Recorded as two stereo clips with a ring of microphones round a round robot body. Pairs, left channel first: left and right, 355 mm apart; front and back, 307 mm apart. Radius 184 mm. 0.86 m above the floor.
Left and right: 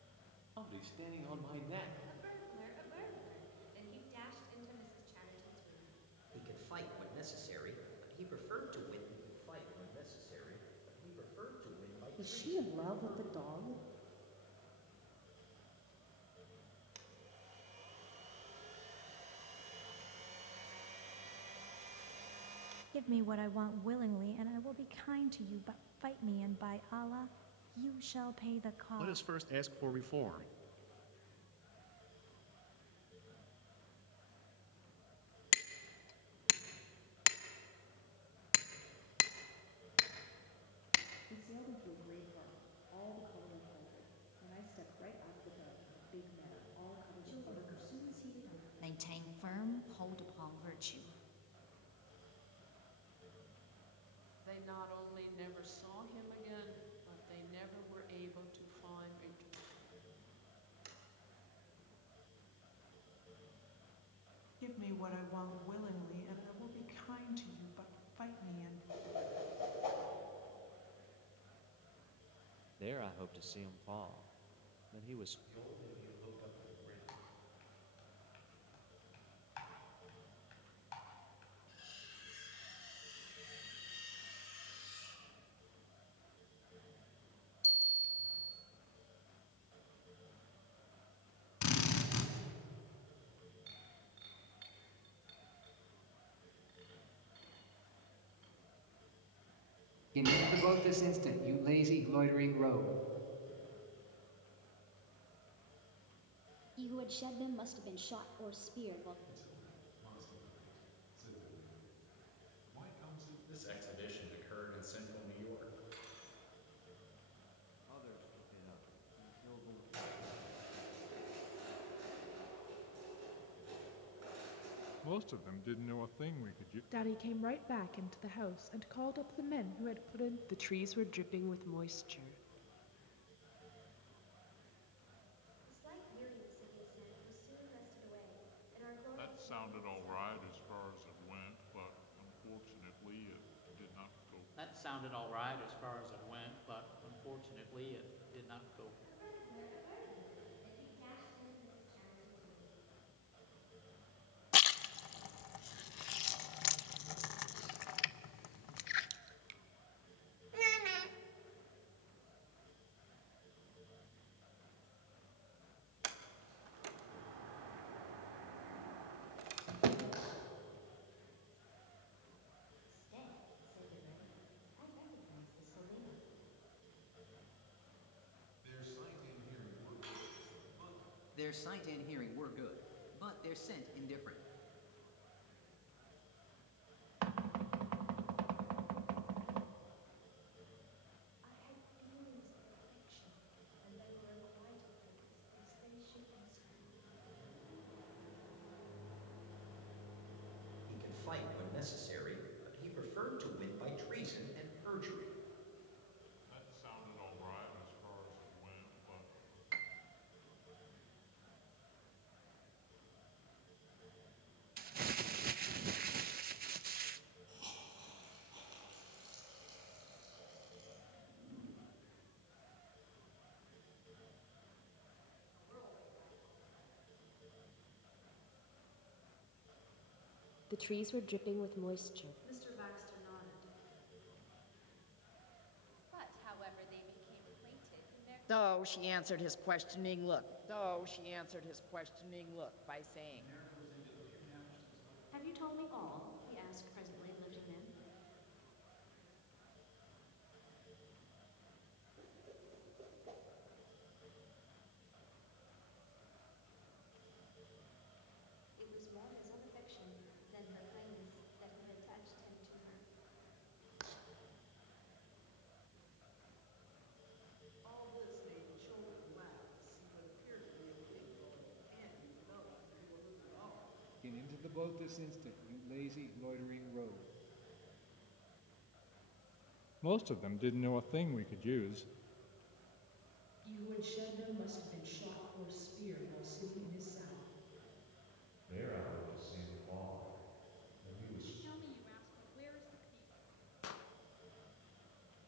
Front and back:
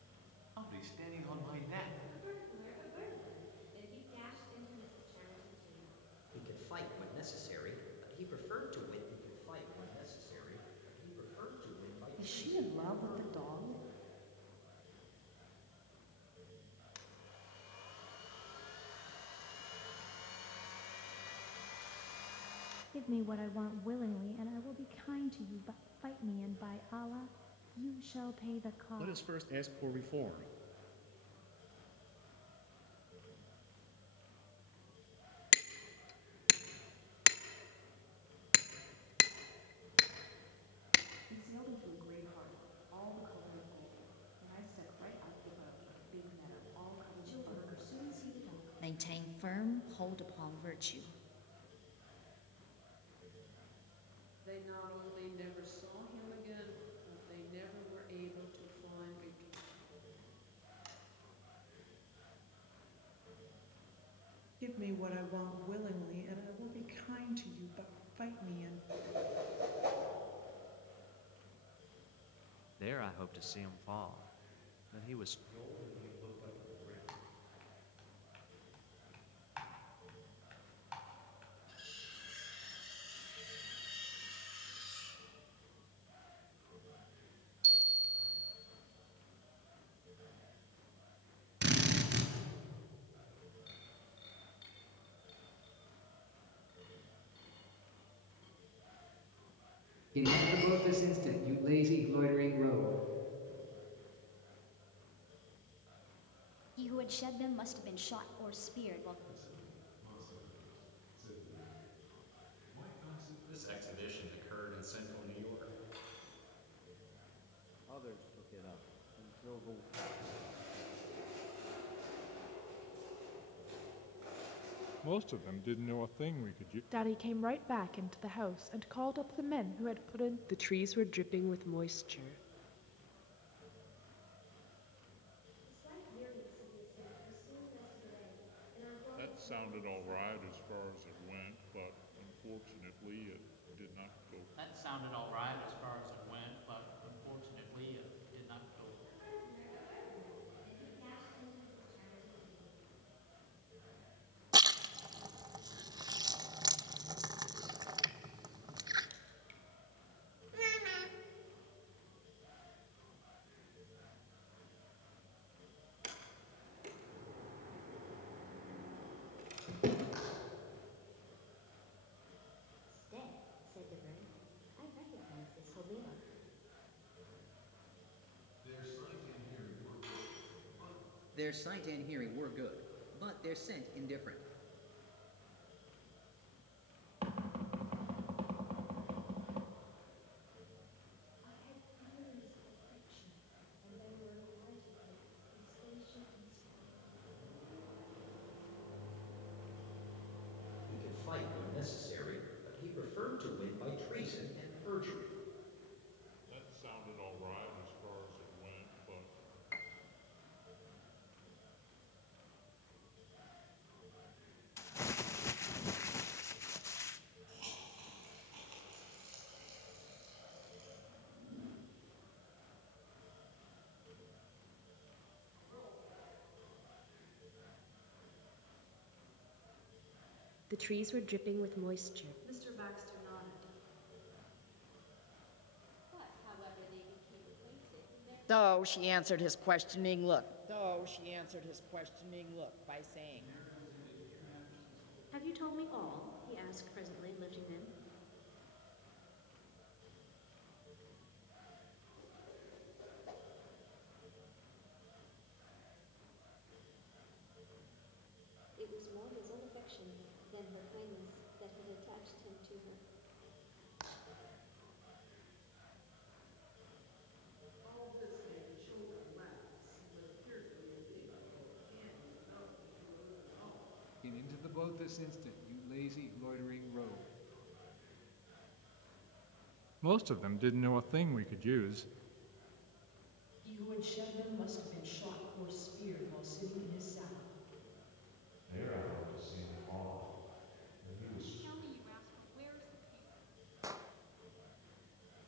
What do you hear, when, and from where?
0.6 s a man speaking: 165° right, 2.5 m
2.1 s a woman speaking: 105° right, 4 m
6.3 s a man speaking: 45° right, 3 m
9.1 s a man speaking: straight ahead, 3.5 m
12.2 s a woman speaking: 170° right, 1.9 m
16.9 s a blender: 25° right, 1.7 m
22.9 s a woman speaking: 90° right, 0.6 m
29.0 s a man speaking: 125° right, 0.6 m
35.5 s hammering: 55° left, 0.9 m
41.3 s a woman speaking: 155° left, 2 m
47.2 s a woman speaking: 25° left, 5 m
48.8 s a woman speaking: 50° left, 1.4 m
54.4 s a woman speaking: 120° right, 2 m
59.5 s a dropped coin: 135° right, 5 m
60.9 s a sliding door: 155° right, 2.5 m
64.6 s a woman speaking: 120° left, 2.5 m
68.9 s a whoosh: 125° left, 6.5 m
72.8 s a man speaking: 20° right, 0.6 m
75.5 s a man speaking: 90° right, 5.5 m
77.1 s typing on a keyboard: 95° left, 4 m
81.7 s cutlery clinking: 90° left, 7 m
87.6 s a bell: 170° left, 1.7 m
91.6 s a drill: 125° left, 2 m
93.7 s breaking glass: 80° right, 7 m
100.2 s a man speaking: 125° right, 2 m
106.8 s a woman speaking: 15° right, 1.7 m
109.2 s a man speaking: 125° right, 5.5 m
113.5 s a man speaking: 145° left, 4.5 m
115.9 s cutlery clinking: 95° right, 7.5 m
117.9 s a man speaking: 80° left, 1.6 m
119.9 s keys jangling: 140° right, 9 m
125.0 s a man speaking: 60° left, 0.5 m
126.9 s a woman speaking: 95° left, 0.6 m
130.5 s a woman speaking: 55° left, 0.7 m
135.7 s a woman speaking: 70° right, 4.5 m
139.2 s a man speaking: 125° left, 1.2 m
144.6 s a man speaking: straight behind, 2.5 m
149.0 s a woman speaking: 135° right, 7 m
154.5 s a splash: 105° left, 0.6 m
159.1 s a crack: 100° right, 0.5 m
160.5 s a child speaking: 130° right, 1.0 m
166.0 s a sliding door: 110° right, 1.3 m
170.1 s writing: 110° right, 8.5 m
172.9 s a woman speaking: 95° left, 3 m
178.6 s a man speaking: 80° right, 7 m
180.0 s cutlery clinking: 140° right, 9.5 m
181.3 s a man speaking: 125° left, 1.5 m
187.2 s knocking: 110° right, 1.0 m
191.4 s a woman speaking: 75° right, 4.5 m
196.7 s a microwave: 175° left, 6.5 m
200.9 s a man speaking: 75° right, 3.5 m
206.5 s a man speaking: 115° left, 3 m
209.7 s a piano: 80° right, 0.5 m
214.8 s crumpling: 70° right, 0.5 m
217.5 s a hiss: 170° right, 5.5 m
221.0 s a whoosh: 145° right, 8.5 m
225.6 s a woman speaking: 140° right, 8 m
230.7 s a woman speaking: 160° left, 0.9 m
232.4 s a woman speaking: 140° left, 3.5 m
236.1 s a woman speaking: 105° right, 1.9 m
238.5 s a woman speaking: 40° left, 0.6 m
240.7 s a woman speaking: 175° left, 0.7 m
243.3 s a man speaking: straight behind, 8 m
245.3 s a woman speaking: 50° left, 3 m
252.2 s a whoosh: 20° right, 2.5 m
258.8 s a woman speaking: 105° left, 3.5 m
264.0 s writing: 145° right, 1.7 m
267.8 s a woman speaking: 125° right, 3.5 m
274.2 s a man speaking: 25° right, 1.5 m
280.0 s a man speaking: 160° left, 0.5 m
283.6 s a woman speaking: 30° right, 5.5 m
288.7 s a man speaking: 155° right, 4 m
291.6 s a woman speaking: 150° left, 2.5 m
293.8 s an explosion: 105° left, 0.8 m